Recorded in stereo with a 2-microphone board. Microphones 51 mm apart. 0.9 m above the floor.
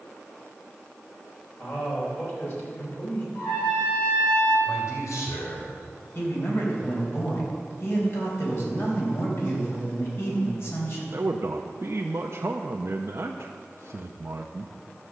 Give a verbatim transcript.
Ah, what is decomposing? My dear sir, He remembered the little boy. He had thought there was nothing more beautiful than the evening sunshine. There would not be much harm in that, said Martin.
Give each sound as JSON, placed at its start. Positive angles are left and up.
{"t": 1.6, "sound": "a man speaking", "side_deg": 45, "distance_m": 4.0}
{"t": 3.4, "sound": "a trumpet", "side_deg": 40, "distance_m": 3.5}
{"t": 4.7, "sound": "a man speaking", "side_deg": 80, "distance_m": 3.5}
{"t": 6.2, "sound": "a man speaking", "side_deg": 55, "distance_m": 4.0}
{"t": 11.1, "sound": "a man speaking", "side_deg": -60, "distance_m": 0.6}